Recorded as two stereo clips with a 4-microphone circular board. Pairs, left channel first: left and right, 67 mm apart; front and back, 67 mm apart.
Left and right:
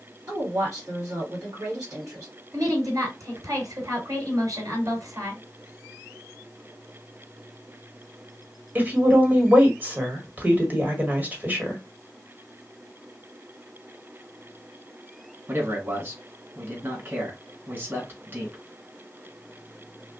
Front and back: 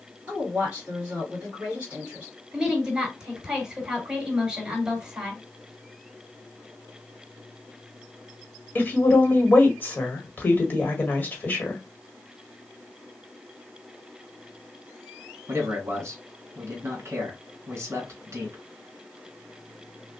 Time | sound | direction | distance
0.3 | a woman speaking | 115° right | 2.5 m
2.5 | a woman speaking | 105° right | 3.5 m
8.8 | a woman speaking | 45° right | 1.5 m
15.5 | a man speaking | 140° right | 2.5 m